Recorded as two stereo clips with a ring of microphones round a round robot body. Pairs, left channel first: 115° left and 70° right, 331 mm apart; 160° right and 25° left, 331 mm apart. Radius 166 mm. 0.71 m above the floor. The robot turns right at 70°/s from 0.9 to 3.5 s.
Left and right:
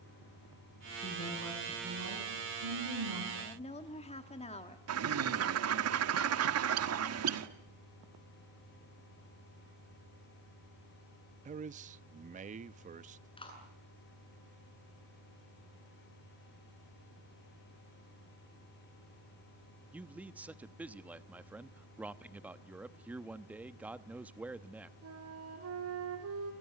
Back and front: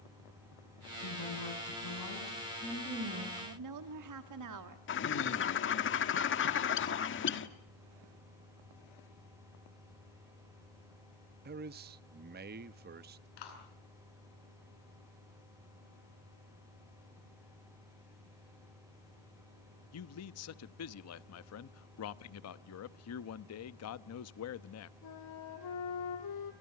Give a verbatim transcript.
Even with the polite Indian monk, I've known her half an hour. There is May first. You lead such a busy life, my friend, romping about Europe, here one day, God knows where the next.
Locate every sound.
1.0 s a woman speaking: 165° left, 7 m; by 3.3 s 35° right, 7 m
3.4 s a woman speaking: 35° left, 1.7 m; by 4.8 s 45° left, 1.7 m
4.9 s a bird: 105° right, 1.6 m
11.4 s a man speaking: 15° right, 0.5 m
13.4 s a clap: 170° right, 8.5 m
19.9 s a man speaking: 150° right, 0.8 m
25.0 s a flute: 115° right, 4 m